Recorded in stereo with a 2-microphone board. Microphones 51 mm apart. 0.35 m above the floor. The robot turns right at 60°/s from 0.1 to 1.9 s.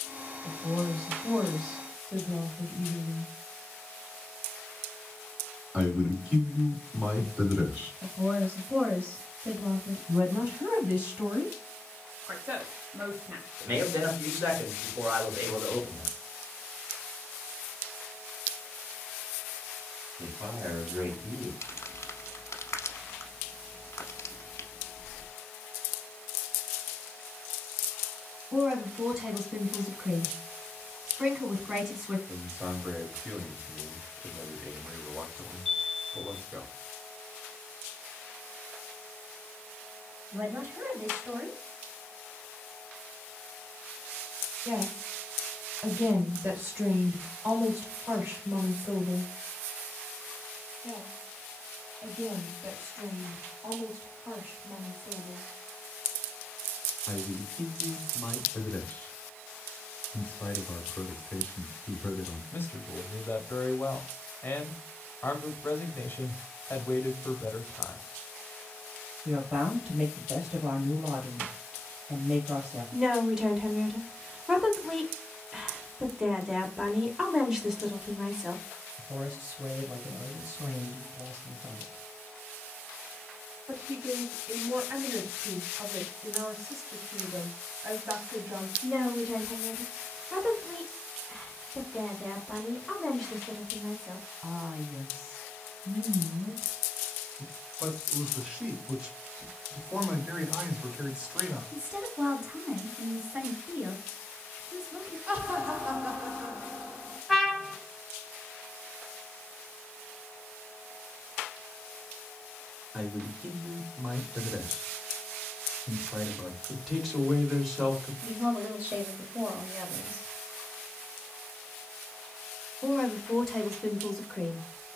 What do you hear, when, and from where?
0.4 s a woman speaking: 110° left, 1.8 m; by 3.3 s 160° right, 1.8 m
5.7 s a man speaking: 20° right (ahead or behind), 1.9 m
8.0 s a woman speaking: 40° right (ahead or behind), 2 m
10.1 s a woman speaking: 50° right (ahead or behind), 2.0 m
12.3 s a woman speaking: 50° right (ahead or behind), 2 m
13.6 s a man speaking: 60° right (ahead or behind), 2.5 m
20.2 s a man speaking: 55° right (ahead or behind), 2.5 m
21.6 s crumpling: 75° left (ahead or behind), 0.6 m
28.5 s a woman speaking: 20° right (ahead or behind), 1.5 m
32.3 s a man speaking: 40° right (ahead or behind), 1.2 m
35.6 s a chime: 5° right (ahead or behind), 2.5 m
40.3 s a woman speaking: 55° right (ahead or behind), 2.5 m
44.6 s a woman speaking: 50° right (ahead or behind), 1.8 m
50.8 s a woman speaking: 45° right (ahead or behind), 2 m
57.1 s a man speaking: 30° left (ahead or behind), 1.1 m
62.5 s a man speaking: 45° left (ahead or behind), 1.2 m
69.2 s a woman speaking: 25° right (ahead or behind), 1.5 m
72.9 s a woman speaking: 10° right (ahead or behind), 0.9 m
79.0 s a man speaking: 55° right (ahead or behind), 2.0 m
83.7 s a woman speaking: 65° right (ahead or behind), 1.9 m
88.8 s a woman speaking: 5° right (ahead or behind), 1.2 m
94.4 s a woman speaking: 60° right (ahead or behind), 2.0 m
97.4 s a man speaking: 20° right (ahead or behind), 1.1 m
101.7 s a woman speaking: 35° right (ahead or behind), 1.6 m
105.3 s laughter: 30° right (ahead or behind), 0.9 m
107.3 s a trumpet: 5° right (ahead or behind), 0.9 m
112.9 s a man speaking: 20° right (ahead or behind), 1.0 m
116.7 s a man speaking: 5° right (ahead or behind), 1.4 m
118.2 s a woman speaking: 35° right (ahead or behind), 1.1 m
122.8 s a woman speaking: 10° left (ahead or behind), 0.8 m